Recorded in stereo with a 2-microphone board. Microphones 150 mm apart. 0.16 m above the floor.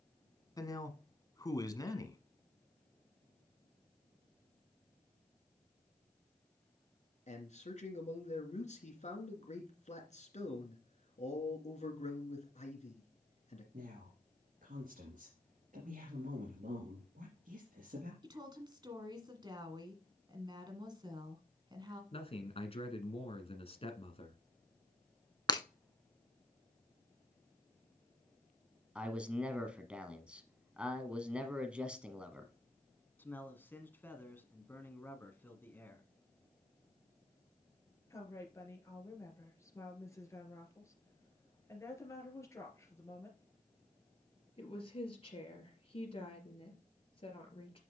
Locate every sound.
0.6 s a man speaking: 25° left (ahead or behind), 1.1 m
7.3 s a man speaking: 50° left (ahead or behind), 2.5 m
13.7 s a woman speaking: 65° right (ahead or behind), 3.5 m
18.2 s a woman speaking: 30° right (ahead or behind), 1.8 m
22.1 s a man speaking: 40° left (ahead or behind), 1.5 m
25.5 s breaking glass: 30° left (ahead or behind), 0.5 m
28.9 s a man speaking: 5° right (ahead or behind), 1.1 m
33.2 s a man speaking: 15° left (ahead or behind), 1.3 m
38.1 s a woman speaking: 20° left (ahead or behind), 3 m
44.6 s a woman speaking: 40° left (ahead or behind), 3.5 m